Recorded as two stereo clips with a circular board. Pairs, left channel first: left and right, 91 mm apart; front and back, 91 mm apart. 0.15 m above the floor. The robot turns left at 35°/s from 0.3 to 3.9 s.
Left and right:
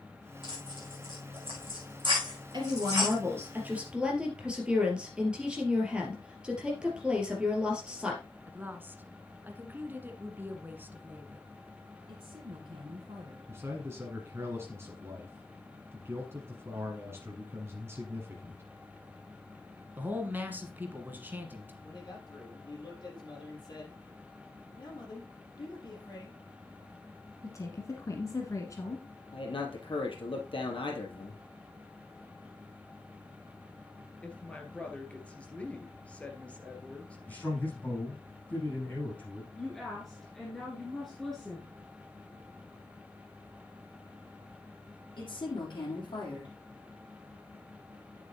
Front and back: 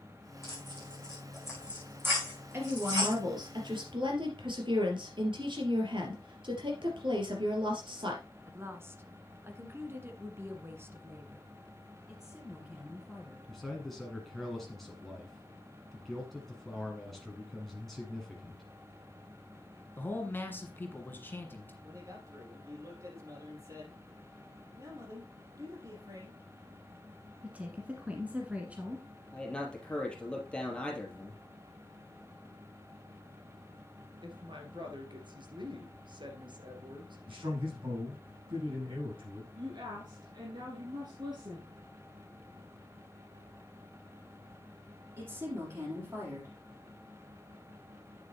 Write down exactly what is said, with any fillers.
Everyone marvels at your splendid perseverance in teaching your hand to take the place of your lost son. At last, I concluded it would be a waste of labor. It signaled him and followed. Beside this utter carelessness of life, the guilt of the flower master becomes insignificant. The whole mass of people was chanting. When they got through, he looked at his mother and said, "Now, mother, do not be afraid." He taketh acquaintance of Rachel. I had not the courage to look down either of them. "If my brother gets his leave," said Miss Edwards. From his bow, fitted an arrow to it. "You asked, and now you must listen." Its signal cannon fired.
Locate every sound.
0.4 s tearing paper: 60° right, 7 m; by 3.1 s 155° right, 7 m
2.5 s a woman speaking: 120° right, 3.5 m; by 8.2 s 170° right, 3.5 m
8.4 s a woman speaking: 140° right, 1.3 m
12.1 s a woman speaking: 95° right, 3 m
13.5 s a man speaking: 85° right, 1.8 m
20.0 s a man speaking: 40° right, 1.9 m
21.8 s a man speaking: 130° left, 5 m
27.4 s a woman speaking: 115° left, 1.4 m
29.3 s a man speaking: 80° left, 3 m
34.2 s a woman speaking: 165° left, 2 m
37.3 s a man speaking: 165° left, 7 m
39.6 s a woman speaking: 175° left, 2 m
45.2 s a woman speaking: 125° left, 4.5 m